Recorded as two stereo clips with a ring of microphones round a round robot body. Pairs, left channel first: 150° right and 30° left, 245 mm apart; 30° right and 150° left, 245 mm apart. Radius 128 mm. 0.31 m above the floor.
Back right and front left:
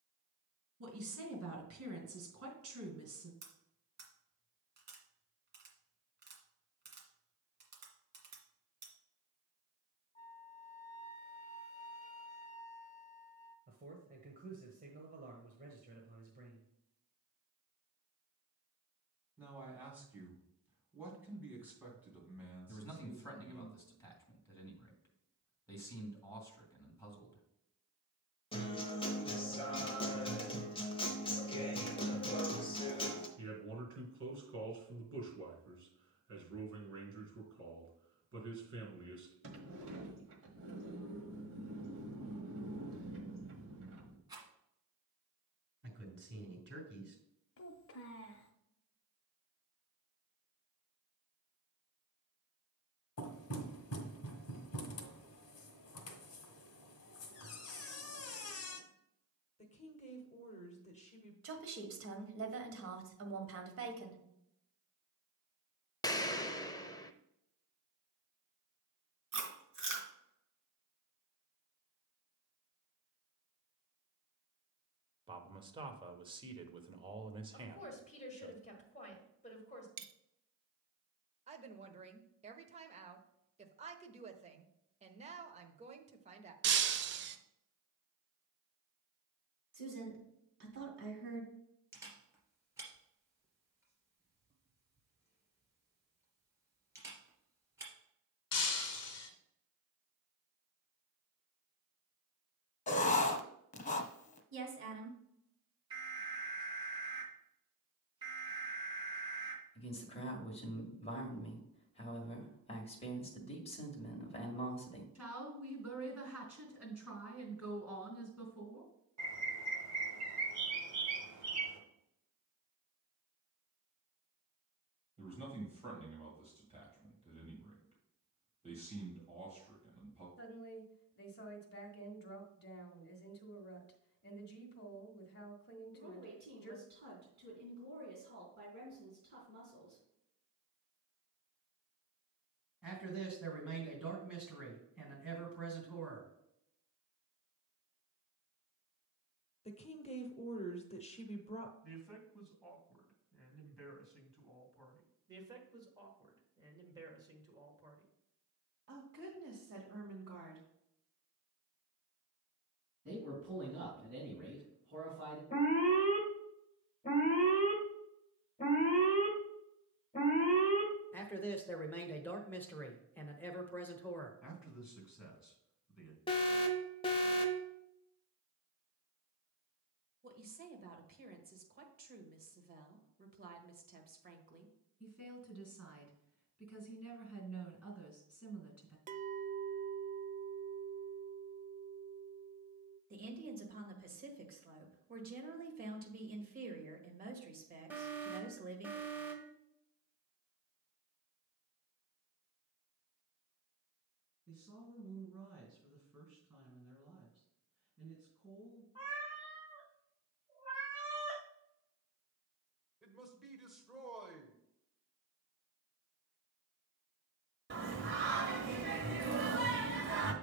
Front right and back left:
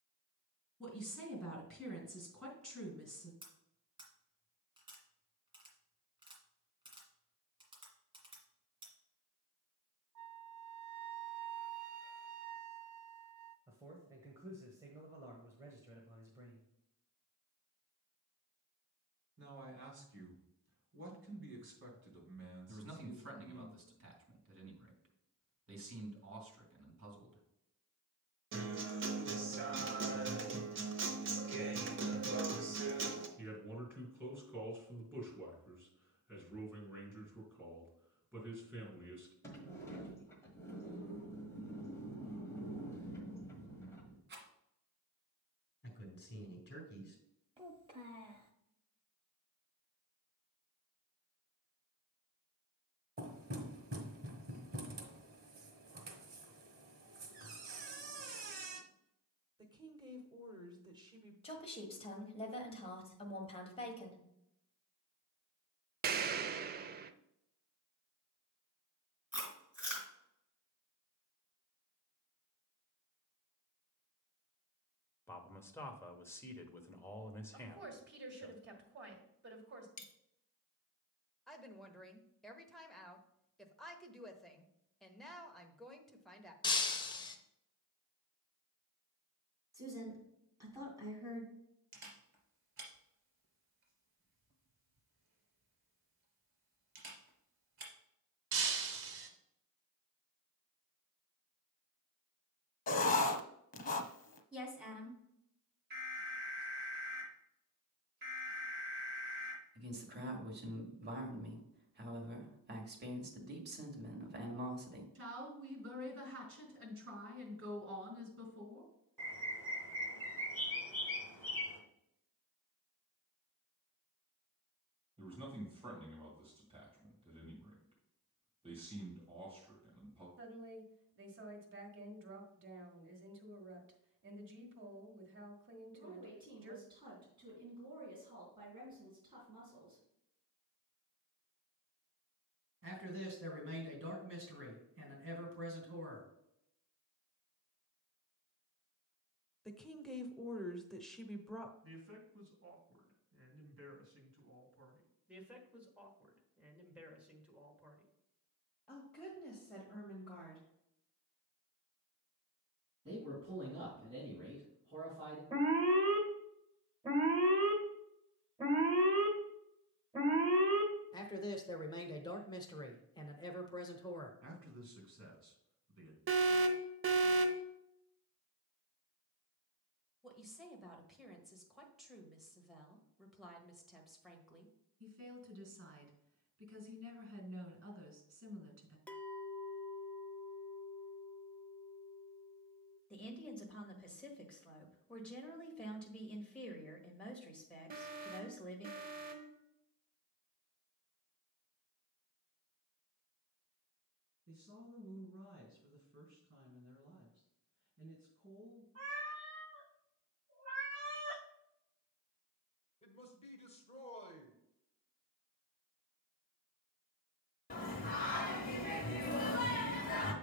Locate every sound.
0.8 s a woman speaking: 60° left, 3.5 m
3.4 s cutlery clinking: 80° left, 1.8 m
10.2 s a flute: 145° left, 0.6 m
13.7 s a man speaking: 75° left, 1.3 m
19.4 s a man speaking: 115° left, 2.5 m
22.7 s a man speaking: 135° left, 2.5 m
28.5 s a guitar: 150° left, 1.1 m
33.4 s a man speaking: 70° left, 4 m
39.4 s a sliding door: 50° left, 1.6 m
44.3 s a rattle: 105° left, 2 m
45.8 s a man speaking: 5° left, 2 m
47.6 s a child speaking: 145° right, 0.7 m
53.2 s knocking: 165° right, 1.5 m
59.6 s a woman speaking: 160° right, 1.5 m
61.4 s a woman speaking: 30° left, 1.6 m
66.0 s an explosion: 145° left, 0.5 m
69.3 s chewing: 65° left, 3 m
75.3 s a man speaking: 30° left, 0.9 m
77.5 s a woman speaking: 160° left, 1.9 m
80.0 s a dropped coin: 30° left, 0.8 m
81.5 s a woman speaking: 60° left, 0.9 m
86.6 s breaking glass: 35° left, 0.7 m
89.7 s a woman speaking: 75° left, 3.5 m
91.9 s a camera shutter: 110° left, 2.5 m
98.5 s breaking glass: 175° right, 1.4 m
102.9 s writing: 90° right, 0.8 m
104.5 s a woman speaking: 65° left, 2.5 m
105.9 s an alarm: 100° left, 3 m
109.8 s a man speaking: 160° left, 1.6 m
115.2 s a woman speaking: 115° left, 3.5 m
119.2 s a bird: 50° left, 2.0 m
125.2 s a man speaking: 90° left, 2 m
130.4 s a woman speaking: 175° left, 1.5 m
135.9 s a woman speaking: 80° left, 3.5 m
142.8 s a man speaking: 115° left, 3 m
149.7 s a woman speaking: 115° right, 0.9 m
151.8 s a man speaking: 120° left, 3 m
155.3 s a man speaking: 75° left, 1.4 m
158.9 s a woman speaking: 55° left, 1.7 m
163.1 s a man speaking: 85° left, 3.5 m
165.5 s an alarm: 160° right, 1.8 m
171.1 s a man speaking: 80° right, 1.0 m
174.4 s a man speaking: 120° left, 3 m
176.3 s an alarm: 145° left, 1.0 m
180.2 s a woman speaking: 60° left, 1.5 m
185.0 s a woman speaking: 110° left, 3.5 m
189.1 s a clink: 50° left, 0.5 m
193.1 s a woman speaking: 55° left, 1.7 m
197.9 s an alarm: 110° left, 1.1 m
204.5 s a woman speaking: 110° left, 4 m
208.9 s a cat meowing: 100° left, 4 m
213.0 s a man speaking: 55° right, 1.3 m
217.7 s singing: 10° left, 1.5 m